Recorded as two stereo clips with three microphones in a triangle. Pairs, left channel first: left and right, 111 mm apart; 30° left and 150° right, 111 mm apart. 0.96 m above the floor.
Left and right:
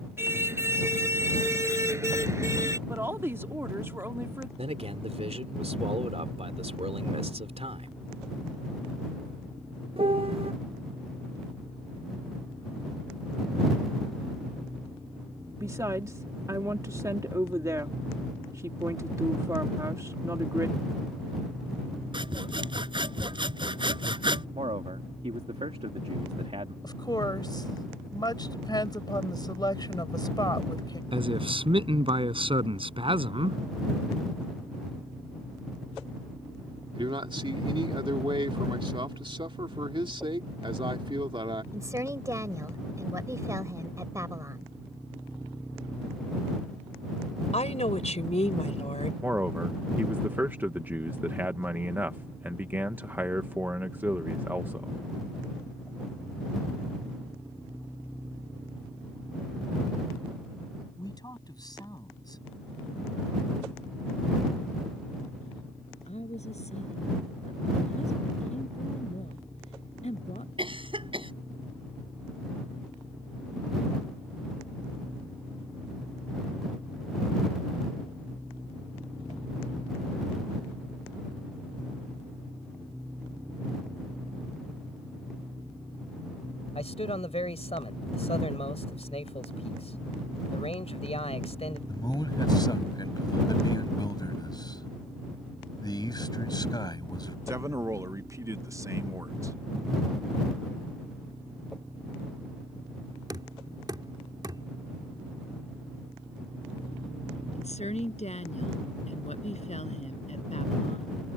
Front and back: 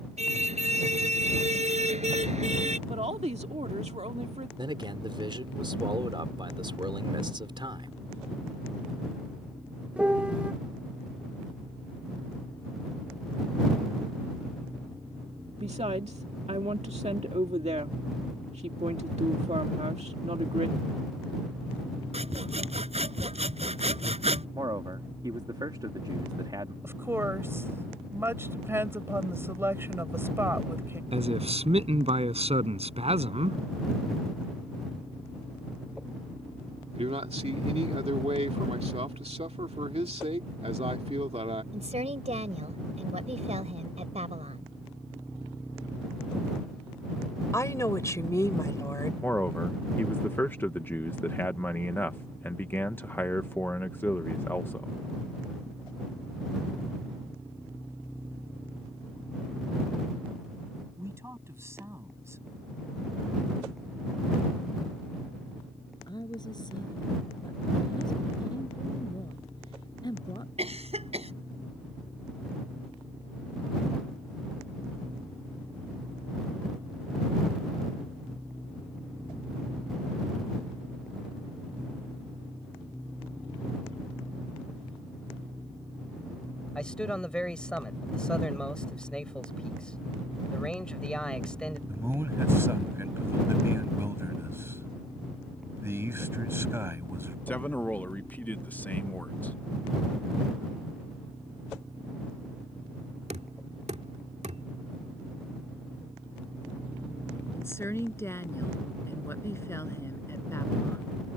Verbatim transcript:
But all these orders were only for... Then again, the vision was swallowed up by the swirling mists of time. Besides, I want to send over there. She pointed to a farmhouse, not a grid. Moreover, he was the first of the Jews that had... Of course. Much depends upon the selection of a spot with King. As if smitten by a sudden spasm. Do not see any other way for myself to suffer for his sake, as I feel that I... Concerning Daniel and what befell him at Babylon. I know what you mean, my lord. Moreover, he was the first of the Jews that had money enough, and began to hire foreign auxiliaries also. We talked of sounds. I was a sailor, as painful and rough, and brought... I stood on the very summit, the southernmost of Snæfell's peaks. The range of the eye extended... The moon had sunk into the Libyan wilderness. The eastern sky was... Savonarola repeated the same words. Concerning Daniel and what befell him at Babylon.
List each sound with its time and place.
0.2 s a car horn: 160° right; by 2.8 s 155° right
2.9 s a woman speaking: 160° right
4.6 s a man speaking: 105° right
10.0 s a piano: 75° right
15.6 s a woman speaking: 150° right
22.1 s sawing: 135° right
24.6 s a man speaking: 105° right
26.8 s a woman speaking: 140° left
31.1 s a man speaking: 125° right
37.0 s a man speaking: 130° right
41.7 s a woman speaking: 150° right
47.5 s a woman speaking: 90° left
49.2 s a man speaking: 30° right
61.0 s a man speaking: 145° left
66.1 s a woman speaking: 80° left
70.6 s a cough: 130° right
86.8 s a man speaking: 110° left
91.9 s a man speaking: 140° left
97.5 s a man speaking: 40° right
103.3 s knocking: 145° right
107.5 s a woman speaking: 95° left